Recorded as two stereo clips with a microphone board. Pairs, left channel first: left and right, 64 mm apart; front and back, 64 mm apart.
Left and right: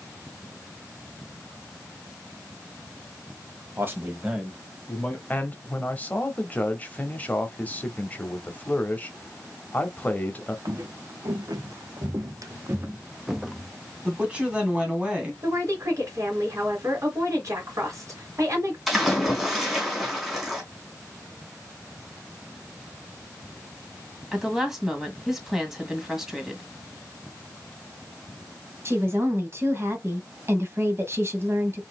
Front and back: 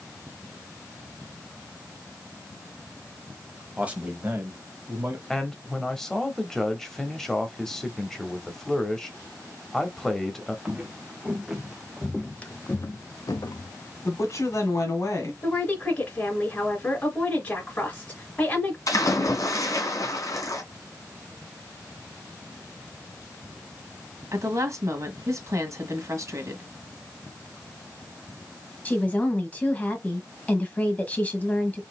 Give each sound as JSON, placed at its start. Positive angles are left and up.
{"t": 3.8, "sound": "a man speaking", "azimuth_deg": -115, "distance_m": 1.5}
{"t": 5.3, "sound": "a man speaking", "azimuth_deg": 75, "distance_m": 1.0}
{"t": 10.7, "sound": "footsteps", "azimuth_deg": -110, "distance_m": 1.3}
{"t": 14.1, "sound": "a woman speaking", "azimuth_deg": -25, "distance_m": 2.0}
{"t": 15.4, "sound": "a woman speaking", "azimuth_deg": -55, "distance_m": 2.5}
{"t": 18.9, "sound": "a splash", "azimuth_deg": -5, "distance_m": 2.5}
{"t": 24.3, "sound": "a woman speaking", "azimuth_deg": -170, "distance_m": 1.7}
{"t": 28.9, "sound": "a woman speaking", "azimuth_deg": -60, "distance_m": 1.5}